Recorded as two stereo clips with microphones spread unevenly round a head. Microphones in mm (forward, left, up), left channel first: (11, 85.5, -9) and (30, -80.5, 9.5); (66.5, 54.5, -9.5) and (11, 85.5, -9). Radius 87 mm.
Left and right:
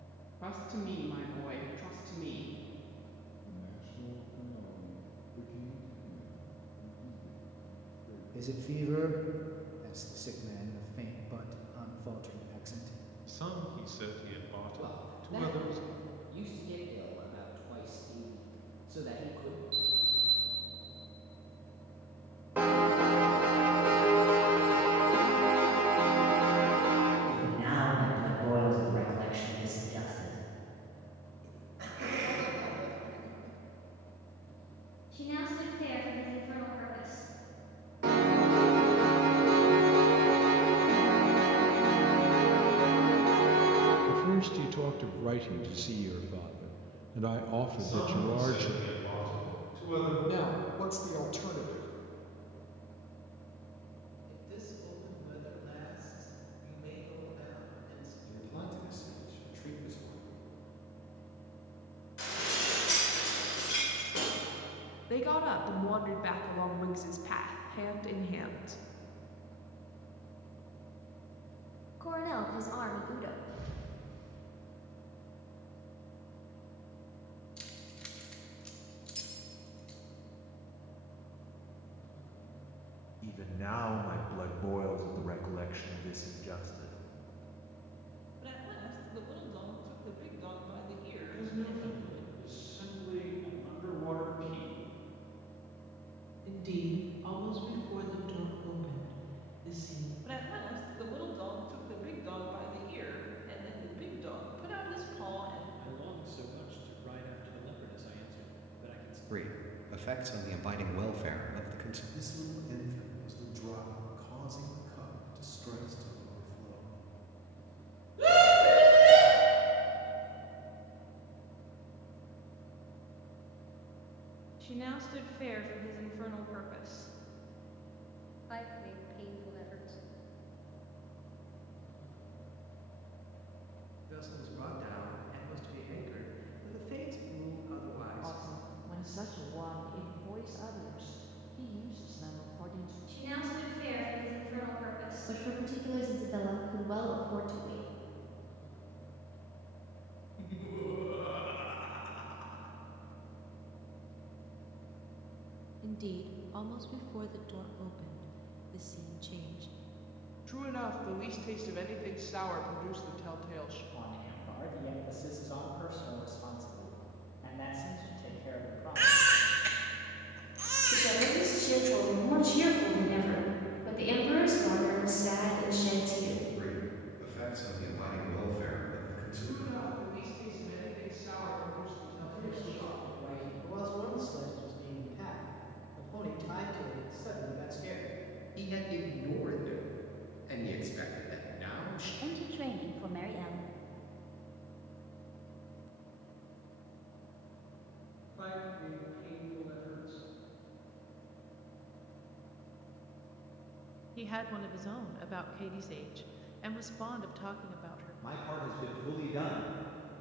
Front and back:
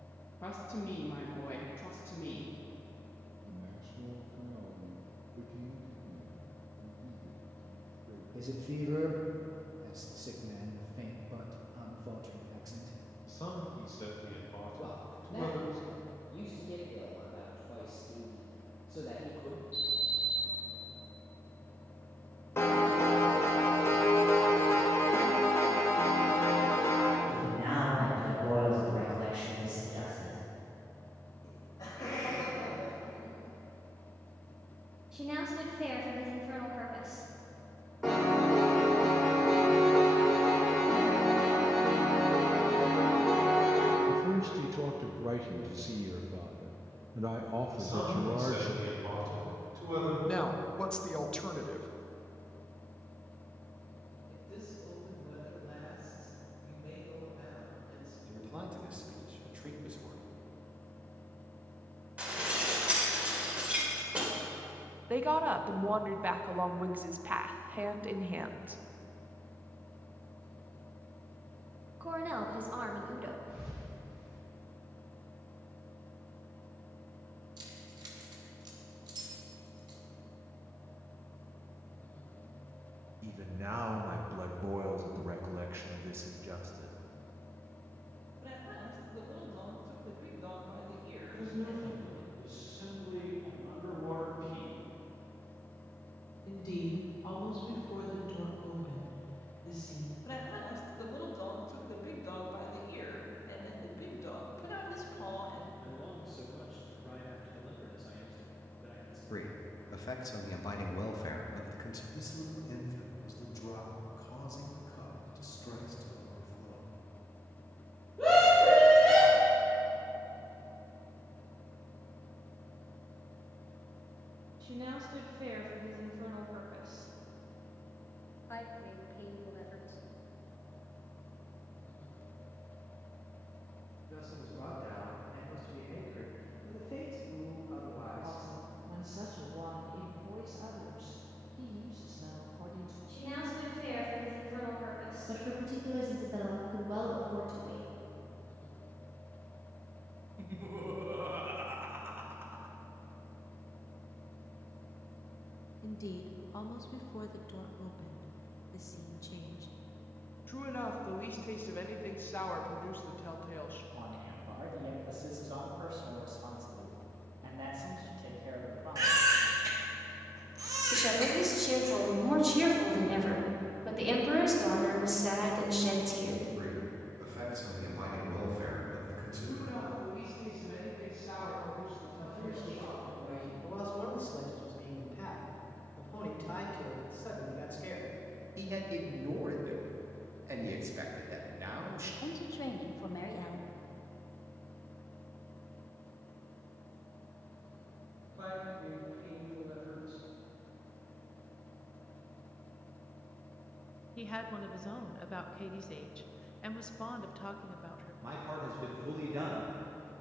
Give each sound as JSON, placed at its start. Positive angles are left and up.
{"t": 0.4, "sound": "a woman speaking", "azimuth_deg": 20, "distance_m": 1.1}
{"t": 3.4, "sound": "a man speaking", "azimuth_deg": 140, "distance_m": 0.7}
{"t": 8.3, "sound": "a man speaking", "azimuth_deg": -160, "distance_m": 0.8}
{"t": 13.3, "sound": "a man speaking", "azimuth_deg": -80, "distance_m": 1.0}
{"t": 14.8, "sound": "a man speaking", "azimuth_deg": -90, "distance_m": 0.9}
{"t": 19.7, "sound": "an alarm", "azimuth_deg": -130, "distance_m": 3.5}
{"t": 22.6, "sound": "a piano", "azimuth_deg": 0, "distance_m": 1.2}
{"t": 27.3, "sound": "a man speaking", "azimuth_deg": -155, "distance_m": 1.6}
{"t": 31.4, "sound": "laughter", "azimuth_deg": -65, "distance_m": 1.4}
{"t": 35.1, "sound": "a woman speaking", "azimuth_deg": 70, "distance_m": 1.4}
{"t": 38.0, "sound": "a piano", "azimuth_deg": -120, "distance_m": 1.6}
{"t": 44.1, "sound": "a man speaking", "azimuth_deg": -145, "distance_m": 0.5}
{"t": 47.8, "sound": "a man speaking", "azimuth_deg": 140, "distance_m": 3.5}
{"t": 50.2, "sound": "a woman speaking", "azimuth_deg": 45, "distance_m": 1.1}
{"t": 54.3, "sound": "a woman speaking", "azimuth_deg": -95, "distance_m": 3.0}
{"t": 58.2, "sound": "a man speaking", "azimuth_deg": 80, "distance_m": 1.7}
{"t": 62.2, "sound": "dishes clattering", "azimuth_deg": 85, "distance_m": 2.5}
{"t": 65.1, "sound": "a woman speaking", "azimuth_deg": 85, "distance_m": 0.7}
{"t": 72.0, "sound": "a woman speaking", "azimuth_deg": 135, "distance_m": 0.8}
{"t": 73.5, "sound": "a thud", "azimuth_deg": -140, "distance_m": 1.3}
{"t": 77.6, "sound": "keys jangling", "azimuth_deg": 180, "distance_m": 0.7}
{"t": 83.2, "sound": "a man speaking", "azimuth_deg": 155, "distance_m": 0.8}
{"t": 88.4, "sound": "a woman speaking", "azimuth_deg": -145, "distance_m": 1.2}
{"t": 91.2, "sound": "a man speaking", "azimuth_deg": -170, "distance_m": 3.0}
{"t": 96.5, "sound": "a woman speaking", "azimuth_deg": -60, "distance_m": 2.5}
{"t": 100.2, "sound": "a woman speaking", "azimuth_deg": 0, "distance_m": 1.8}
{"t": 105.8, "sound": "a man speaking", "azimuth_deg": -120, "distance_m": 0.7}
{"t": 109.3, "sound": "a man speaking", "azimuth_deg": -30, "distance_m": 0.9}
{"t": 112.1, "sound": "a man speaking", "azimuth_deg": -10, "distance_m": 1.8}
{"t": 118.2, "sound": "a scream", "azimuth_deg": -115, "distance_m": 2.5}
{"t": 124.6, "sound": "a woman speaking", "azimuth_deg": -175, "distance_m": 0.9}
{"t": 128.5, "sound": "a woman speaking", "azimuth_deg": 15, "distance_m": 1.2}
{"t": 134.1, "sound": "a man speaking", "azimuth_deg": -95, "distance_m": 1.2}
{"t": 138.2, "sound": "a woman speaking", "azimuth_deg": -170, "distance_m": 0.6}
{"t": 143.1, "sound": "a woman speaking", "azimuth_deg": -105, "distance_m": 3.5}
{"t": 145.3, "sound": "a woman speaking", "azimuth_deg": -155, "distance_m": 0.9}
{"t": 150.4, "sound": "laughter", "azimuth_deg": 95, "distance_m": 1.2}
{"t": 155.8, "sound": "a woman speaking", "azimuth_deg": -15, "distance_m": 0.7}
{"t": 160.5, "sound": "a woman speaking", "azimuth_deg": 15, "distance_m": 1.0}
{"t": 163.9, "sound": "a man speaking", "azimuth_deg": 165, "distance_m": 1.5}
{"t": 168.9, "sound": "a baby crying", "azimuth_deg": -160, "distance_m": 0.6}
{"t": 170.9, "sound": "a woman speaking", "azimuth_deg": 65, "distance_m": 3.0}
{"t": 176.6, "sound": "a man speaking", "azimuth_deg": 140, "distance_m": 3.0}
{"t": 179.4, "sound": "a woman speaking", "azimuth_deg": -75, "distance_m": 3.0}
{"t": 182.2, "sound": "a man speaking", "azimuth_deg": -170, "distance_m": 1.8}
{"t": 183.6, "sound": "a man speaking", "azimuth_deg": 30, "distance_m": 3.0}
{"t": 188.6, "sound": "a man speaking", "azimuth_deg": 110, "distance_m": 1.5}
{"t": 192.2, "sound": "a woman speaking", "azimuth_deg": -5, "distance_m": 0.9}
{"t": 198.4, "sound": "a woman speaking", "azimuth_deg": 165, "distance_m": 3.0}
{"t": 204.2, "sound": "a woman speaking", "azimuth_deg": 25, "distance_m": 0.5}
{"t": 208.2, "sound": "a man speaking", "azimuth_deg": 150, "distance_m": 0.8}